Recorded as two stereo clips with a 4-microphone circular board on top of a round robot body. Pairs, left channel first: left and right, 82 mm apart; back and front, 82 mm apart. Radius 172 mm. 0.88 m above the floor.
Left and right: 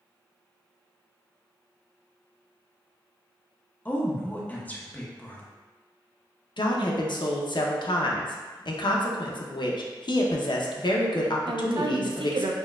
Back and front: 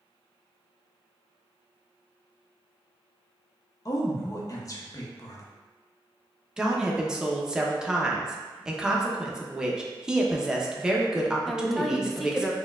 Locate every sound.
3.9 s a woman speaking: 155° left, 0.9 m
6.6 s a woman speaking: 80° left, 0.6 m
11.5 s a woman speaking: 90° right, 0.5 m